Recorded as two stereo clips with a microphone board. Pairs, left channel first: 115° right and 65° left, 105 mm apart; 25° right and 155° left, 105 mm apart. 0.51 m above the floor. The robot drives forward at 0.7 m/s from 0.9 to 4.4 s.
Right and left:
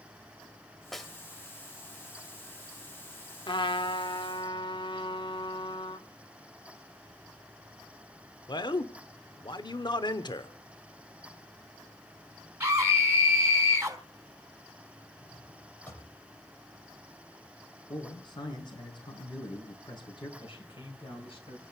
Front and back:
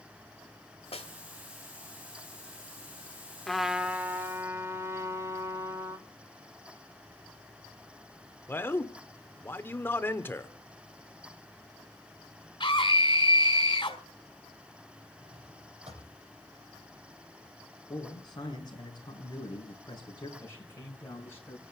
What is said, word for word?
Well, why do you not enter? Oh, science and its continuity with Presbyterian Foundation.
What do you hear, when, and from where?
0.9 s a snare drum: 25° right, 1.6 m
3.5 s a trumpet: 105° right, 0.9 m; by 6.1 s 140° right, 1.3 m
8.5 s a man speaking: 85° right, 1.0 m
12.6 s a scream: straight ahead, 1.5 m
15.2 s a drawer: 175° left, 7.5 m
17.9 s a man speaking: 75° right, 4 m
20.4 s a man speaking: 85° right, 3.5 m